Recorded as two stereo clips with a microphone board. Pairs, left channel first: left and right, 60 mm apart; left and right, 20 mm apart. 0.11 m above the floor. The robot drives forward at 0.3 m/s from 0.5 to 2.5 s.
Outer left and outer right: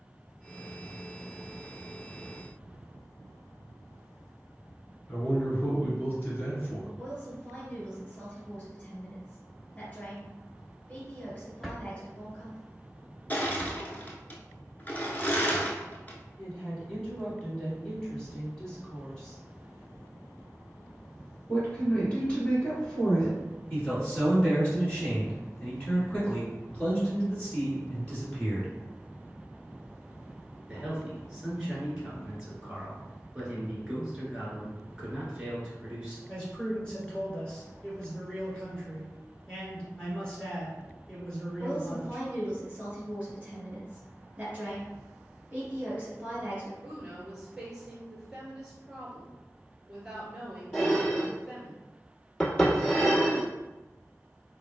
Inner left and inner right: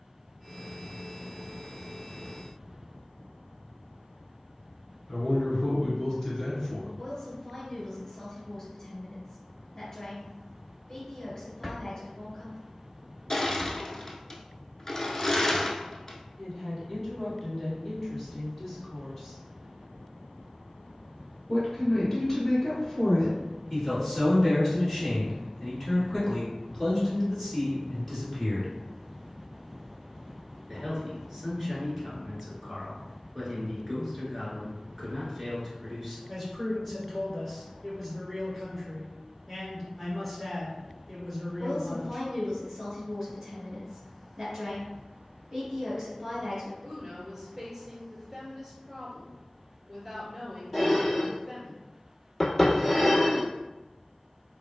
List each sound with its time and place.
5.1 s a man speaking: 35° left (ahead or behind), 1.5 m
7.0 s a woman speaking: 25° left (ahead or behind), 1.3 m
11.6 s a drawer: centre (ahead or behind), 0.5 m
13.3 s crushing: 30° left (ahead or behind), 0.6 m
16.4 s a woman speaking: 5° left (ahead or behind), 1.9 m
21.5 s a woman speaking: 20° left (ahead or behind), 1.9 m
23.7 s a man speaking: 20° left (ahead or behind), 1.9 m
30.7 s a man speaking: 15° right (ahead or behind), 1.2 m
36.3 s a man speaking: 15° left (ahead or behind), 1.2 m
41.6 s a woman speaking: 20° right (ahead or behind), 1.6 m
46.8 s a woman speaking: 5° right (ahead or behind), 1.4 m
50.7 s dishes clattering: 20° left (ahead or behind), 1.5 m